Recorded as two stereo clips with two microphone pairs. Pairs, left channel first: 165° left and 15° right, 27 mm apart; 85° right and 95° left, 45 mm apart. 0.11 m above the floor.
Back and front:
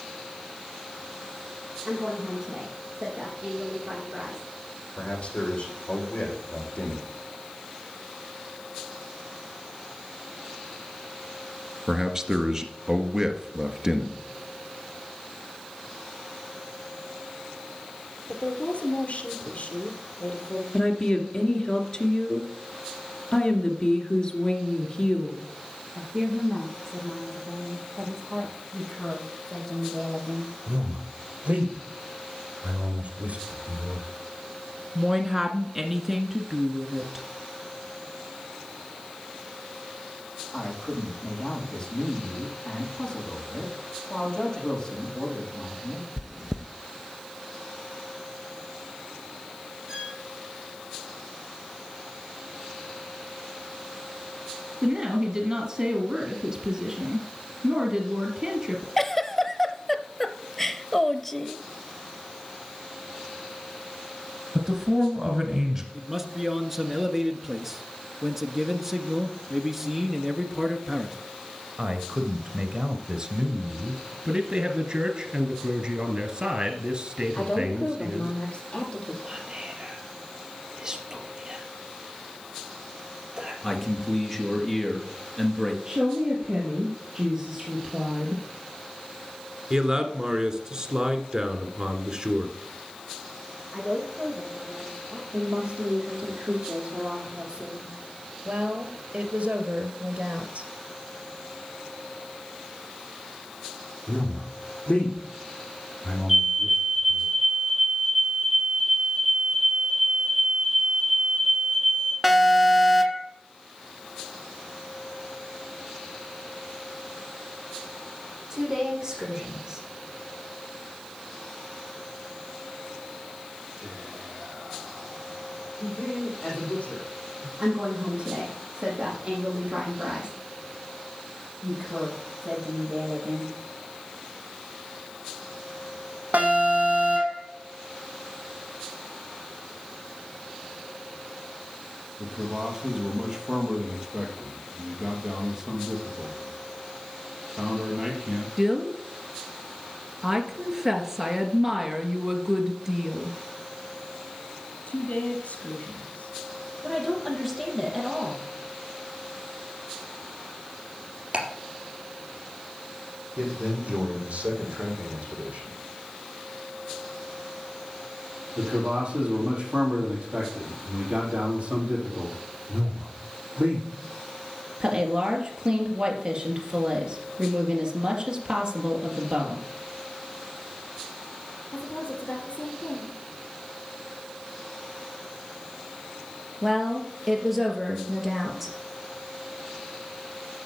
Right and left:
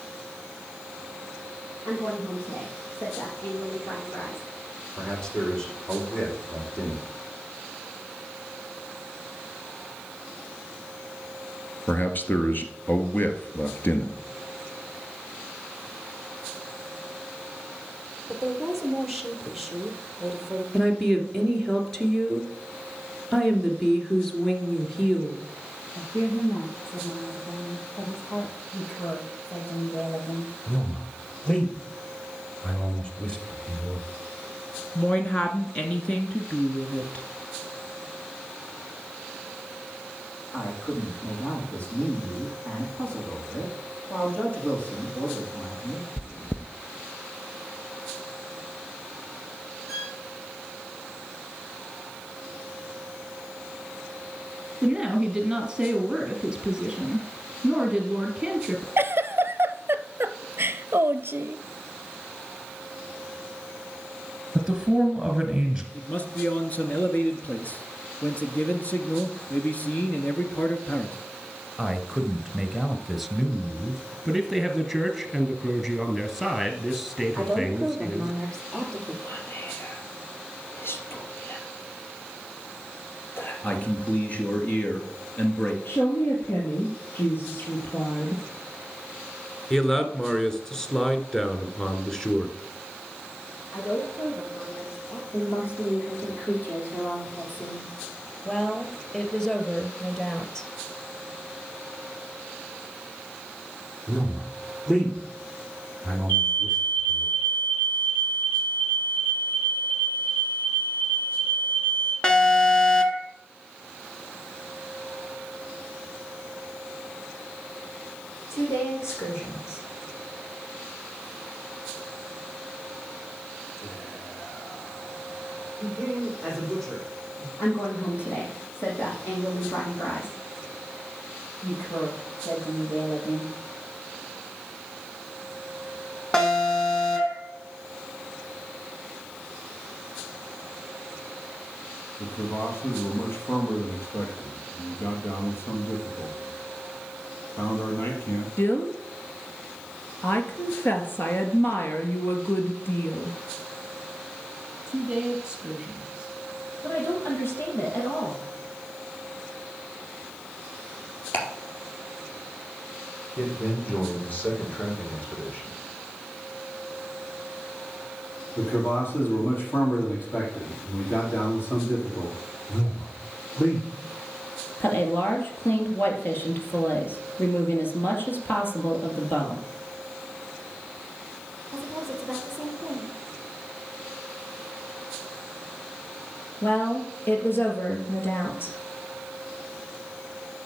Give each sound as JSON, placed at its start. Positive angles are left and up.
{"t": 1.8, "sound": "a woman speaking", "azimuth_deg": -75, "distance_m": 5.5}
{"t": 5.0, "sound": "a man speaking", "azimuth_deg": -155, "distance_m": 5.0}
{"t": 11.9, "sound": "a man speaking", "azimuth_deg": -75, "distance_m": 1.6}
{"t": 18.3, "sound": "a woman speaking", "azimuth_deg": 180, "distance_m": 2.5}
{"t": 20.7, "sound": "a woman speaking", "azimuth_deg": -165, "distance_m": 2.0}
{"t": 25.9, "sound": "a woman speaking", "azimuth_deg": -90, "distance_m": 5.5}
{"t": 28.7, "sound": "a woman speaking", "azimuth_deg": -120, "distance_m": 5.0}
{"t": 30.7, "sound": "a man speaking", "azimuth_deg": -20, "distance_m": 3.0}
{"t": 35.0, "sound": "a woman speaking", "azimuth_deg": -80, "distance_m": 1.3}
{"t": 40.5, "sound": "a man speaking", "azimuth_deg": -135, "distance_m": 6.5}
{"t": 46.2, "sound": "chewing", "azimuth_deg": -105, "distance_m": 0.5}
{"t": 49.9, "sound": "a violin", "azimuth_deg": -75, "distance_m": 6.5}
{"t": 54.8, "sound": "a woman speaking", "azimuth_deg": 25, "distance_m": 1.4}
{"t": 59.0, "sound": "a giggle", "azimuth_deg": 85, "distance_m": 0.6}
{"t": 64.5, "sound": "a man speaking", "azimuth_deg": 25, "distance_m": 1.5}
{"t": 65.9, "sound": "a man speaking", "azimuth_deg": -85, "distance_m": 1.4}
{"t": 71.8, "sound": "a man speaking", "azimuth_deg": 10, "distance_m": 1.3}
{"t": 74.2, "sound": "a man speaking", "azimuth_deg": 5, "distance_m": 2.0}
{"t": 77.3, "sound": "a woman speaking", "azimuth_deg": -160, "distance_m": 4.0}
{"t": 79.2, "sound": "whispering", "azimuth_deg": -70, "distance_m": 3.0}
{"t": 83.6, "sound": "a man speaking", "azimuth_deg": -115, "distance_m": 2.0}
{"t": 85.8, "sound": "a woman speaking", "azimuth_deg": -75, "distance_m": 2.5}
{"t": 89.7, "sound": "a man speaking", "azimuth_deg": -15, "distance_m": 1.5}
{"t": 93.7, "sound": "a woman speaking", "azimuth_deg": -75, "distance_m": 5.0}
{"t": 95.3, "sound": "a woman speaking", "azimuth_deg": -45, "distance_m": 4.5}
{"t": 98.5, "sound": "a woman speaking", "azimuth_deg": -10, "distance_m": 2.0}
{"t": 104.1, "sound": "a man speaking", "azimuth_deg": -170, "distance_m": 2.5}
{"t": 106.3, "sound": "a fire alarm", "azimuth_deg": -90, "distance_m": 2.5}
{"t": 112.2, "sound": "an alarm", "azimuth_deg": -95, "distance_m": 1.1}
{"t": 118.5, "sound": "a woman speaking", "azimuth_deg": -80, "distance_m": 6.0}
{"t": 123.8, "sound": "whispering", "azimuth_deg": -70, "distance_m": 6.0}
{"t": 125.8, "sound": "a man speaking", "azimuth_deg": -165, "distance_m": 4.5}
{"t": 127.6, "sound": "a woman speaking", "azimuth_deg": -55, "distance_m": 5.5}
{"t": 131.6, "sound": "a woman speaking", "azimuth_deg": -85, "distance_m": 4.5}
{"t": 136.3, "sound": "an alarm", "azimuth_deg": -15, "distance_m": 4.5}
{"t": 142.2, "sound": "a man speaking", "azimuth_deg": -80, "distance_m": 3.0}
{"t": 148.6, "sound": "a woman speaking", "azimuth_deg": -85, "distance_m": 1.9}
{"t": 154.9, "sound": "a woman speaking", "azimuth_deg": 165, "distance_m": 3.5}
{"t": 156.8, "sound": "a woman speaking", "azimuth_deg": -100, "distance_m": 5.0}
{"t": 161.3, "sound": "ticking", "azimuth_deg": -45, "distance_m": 3.5}
{"t": 163.4, "sound": "a man speaking", "azimuth_deg": -30, "distance_m": 4.5}
{"t": 168.6, "sound": "a man speaking", "azimuth_deg": -50, "distance_m": 5.0}
{"t": 172.7, "sound": "a man speaking", "azimuth_deg": -45, "distance_m": 4.5}
{"t": 174.8, "sound": "a woman speaking", "azimuth_deg": -60, "distance_m": 3.0}
{"t": 181.7, "sound": "a woman speaking", "azimuth_deg": 175, "distance_m": 2.5}
{"t": 186.6, "sound": "a woman speaking", "azimuth_deg": -100, "distance_m": 2.5}